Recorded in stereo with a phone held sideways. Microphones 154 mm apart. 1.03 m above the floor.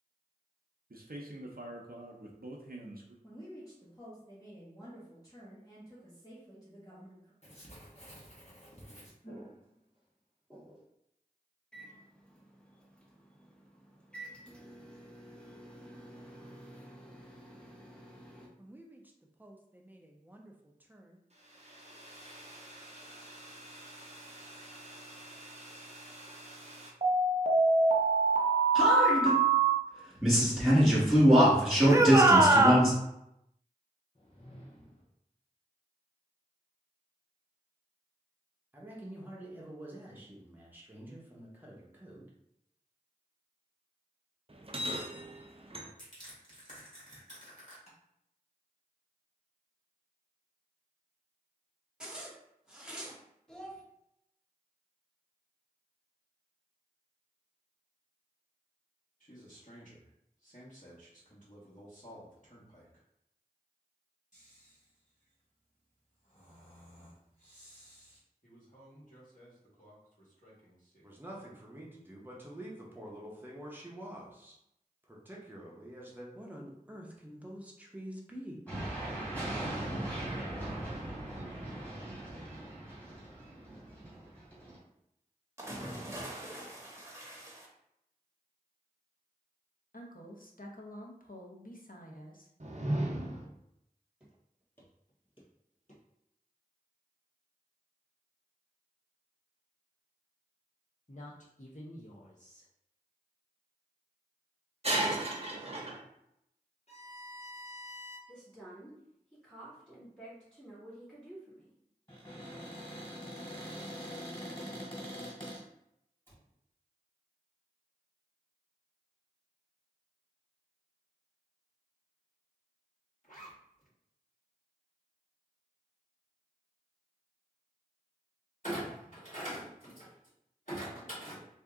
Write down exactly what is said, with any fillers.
is facing the fire cloud with both hands. When we reached the post, they made a wonderful turn and took us safely to the government. When we reached the post, they made a wonderful turn. Missus Tanager flew off a short distance to one side. I reckon you hardly ever was at a shooting match, stranger, from the cut of your coat. She's a stranger. Sam said she's come to live with old Sol at the turnpike. He was home just as the clocks were striking six. There was nothing for me to do but to leave the poor little thing where she was. Particularly as that... What on earth can those trees be? Uncle stuck a long pole beside us. Not even yours. This done, he coughed and begged to know what he could do for me.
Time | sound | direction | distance
0.9 | a man speaking | 75° right (ahead or behind) | 0.6 m
3.2 | a woman speaking | 25° left (ahead or behind) | 1.1 m
7.4 | writing | 45° left (ahead or behind) | 1.1 m
9.2 | footsteps | 60° left (ahead or behind) | 2 m
11.7 | a microwave | 5° left (ahead or behind) | 0.6 m
18.6 | a woman speaking | 15° right (ahead or behind) | 0.5 m
21.3 | a hair dryer | 45° right (ahead or behind) | 0.7 m
27.0 | an alarm | 50° right (ahead or behind) | 0.6 m
28.8 | a man speaking | centre (ahead or behind) | 2 m
31.9 | a shout | 20° right (ahead or behind) | 0.5 m
34.1 | a whoosh | 35° left (ahead or behind) | 1.0 m
38.7 | a man speaking | 15° right (ahead or behind) | 1.0 m
44.5 | a bell | 40° right (ahead or behind) | 0.5 m
46.0 | crushing | 55° left (ahead or behind) | 1.7 m
47.9 | tapping | 45° left (ahead or behind) | 1.2 m
52.0 | a zipper | 5° right (ahead or behind) | 0.7 m
53.5 | a child speaking | 5° left (ahead or behind) | 0.9 m
59.2 | a man speaking | 55° left (ahead or behind) | 1.1 m
64.3 | snoring | 55° left (ahead or behind) | 1.5 m
68.4 | a man speaking | 60° left (ahead or behind) | 1.3 m
71.0 | a man speaking | 15° right (ahead or behind) | 0.9 m
76.3 | a woman speaking | 10° right (ahead or behind) | 0.7 m
78.7 | an explosion | 10° left (ahead or behind) | 2 m
85.6 | a splash | 20° right (ahead or behind) | 0.8 m
89.9 | a woman speaking | 65° left (ahead or behind) | 0.8 m
92.6 | a whoosh | 50° right (ahead or behind) | 0.7 m
94.2 | footsteps | 5° right (ahead or behind) | 1.5 m
101.1 | a woman speaking | 55° left (ahead or behind) | 0.5 m
104.8 | breaking glass | 45° right (ahead or behind) | 0.7 m
106.9 | a violin | 45° left (ahead or behind) | 1.0 m
108.3 | a woman speaking | 5° left (ahead or behind) | 2 m
112.1 | a cupboard door | 35° left (ahead or behind) | 1.6 m
116.3 | a cupboard door | 15° left (ahead or behind) | 2 m
123.2 | a zipper | 60° left (ahead or behind) | 1.1 m
128.6 | a clunk | 55° left (ahead or behind) | 2 m